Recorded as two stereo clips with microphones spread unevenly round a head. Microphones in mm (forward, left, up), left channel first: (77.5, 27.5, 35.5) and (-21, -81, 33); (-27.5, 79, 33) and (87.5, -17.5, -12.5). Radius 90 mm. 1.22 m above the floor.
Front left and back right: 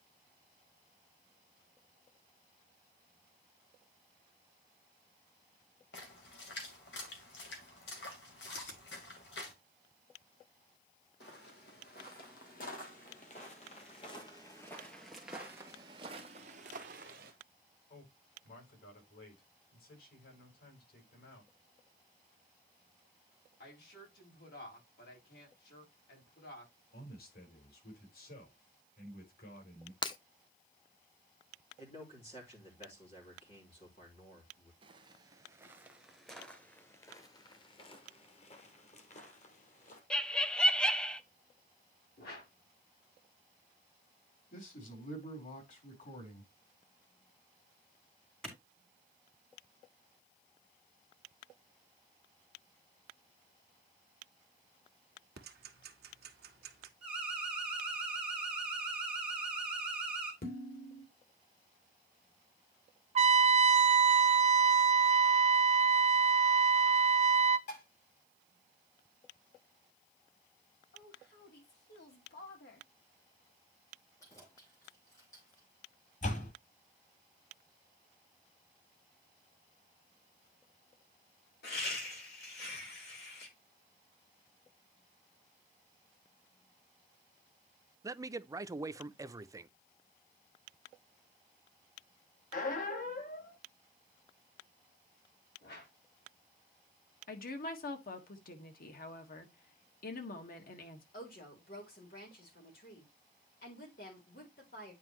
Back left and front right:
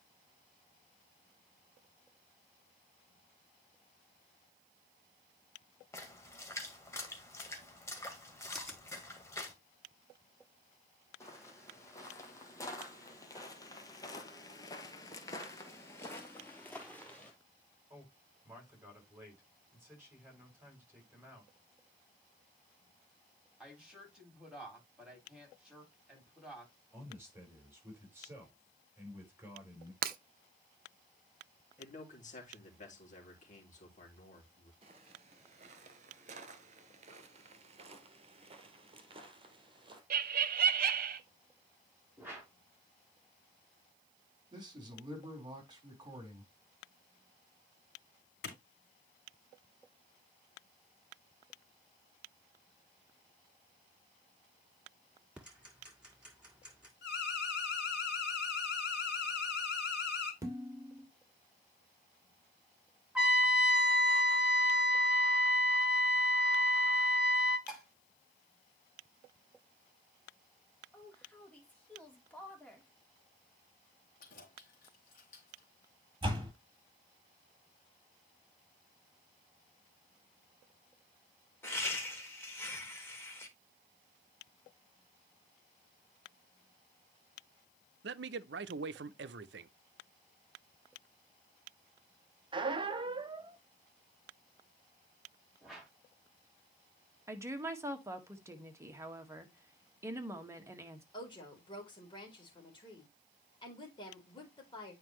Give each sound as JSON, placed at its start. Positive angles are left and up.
{"t": 5.9, "sound": "a splash", "azimuth_deg": 75, "distance_m": 2.5}
{"t": 8.5, "sound": "a finger snap", "azimuth_deg": 50, "distance_m": 8.0}
{"t": 11.2, "sound": "footsteps", "azimuth_deg": 75, "distance_m": 3.5}
{"t": 17.9, "sound": "a man speaking", "azimuth_deg": 35, "distance_m": 7.0}
{"t": 23.6, "sound": "a woman speaking", "azimuth_deg": 45, "distance_m": 7.5}
{"t": 26.9, "sound": "a man speaking", "azimuth_deg": 35, "distance_m": 5.0}
{"t": 30.0, "sound": "breaking glass", "azimuth_deg": -10, "distance_m": 0.8}
{"t": 31.8, "sound": "a man speaking", "azimuth_deg": 100, "distance_m": 3.5}
{"t": 34.8, "sound": "footsteps", "azimuth_deg": -100, "distance_m": 1.4}
{"t": 40.1, "sound": "laughter", "azimuth_deg": -35, "distance_m": 0.9}
{"t": 42.2, "sound": "a whoosh", "azimuth_deg": 40, "distance_m": 6.5}
{"t": 44.5, "sound": "a man speaking", "azimuth_deg": 20, "distance_m": 4.5}
{"t": 48.4, "sound": "a clap", "azimuth_deg": 135, "distance_m": 4.0}
{"t": 55.4, "sound": "ticking", "azimuth_deg": -125, "distance_m": 1.5}
{"t": 57.0, "sound": "an alarm", "azimuth_deg": 145, "distance_m": 2.5}
{"t": 60.4, "sound": "dishes clattering", "azimuth_deg": 30, "distance_m": 2.5}
{"t": 63.1, "sound": "a trumpet", "azimuth_deg": -110, "distance_m": 0.7}
{"t": 67.7, "sound": "dishes clattering", "azimuth_deg": 50, "distance_m": 6.0}
{"t": 70.9, "sound": "a woman speaking", "azimuth_deg": 55, "distance_m": 3.5}
{"t": 74.2, "sound": "keys jangling", "azimuth_deg": 120, "distance_m": 3.5}
{"t": 76.2, "sound": "a door slam", "azimuth_deg": 15, "distance_m": 7.5}
{"t": 81.6, "sound": "laughter", "azimuth_deg": 65, "distance_m": 4.0}
{"t": 88.0, "sound": "a man speaking", "azimuth_deg": -65, "distance_m": 0.5}
{"t": 92.5, "sound": "a squeak", "azimuth_deg": 25, "distance_m": 1.0}
{"t": 95.6, "sound": "a whoosh", "azimuth_deg": 50, "distance_m": 6.0}
{"t": 97.3, "sound": "a woman speaking", "azimuth_deg": 30, "distance_m": 1.7}
{"t": 101.1, "sound": "a woman speaking", "azimuth_deg": 80, "distance_m": 4.0}